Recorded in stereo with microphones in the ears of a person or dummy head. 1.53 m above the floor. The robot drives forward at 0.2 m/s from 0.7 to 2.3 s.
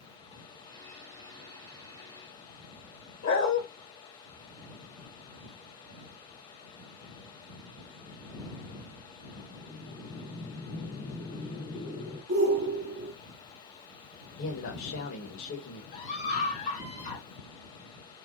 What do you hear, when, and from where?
3.2 s a dog barking: 45° left (ahead or behind), 1.7 m
9.6 s breathing: 75° left (ahead or behind), 2.5 m
12.3 s a shout: 45° right (ahead or behind), 1.0 m
14.4 s a man speaking: 65° left (ahead or behind), 1.4 m
15.9 s a scream: 45° left (ahead or behind), 2.5 m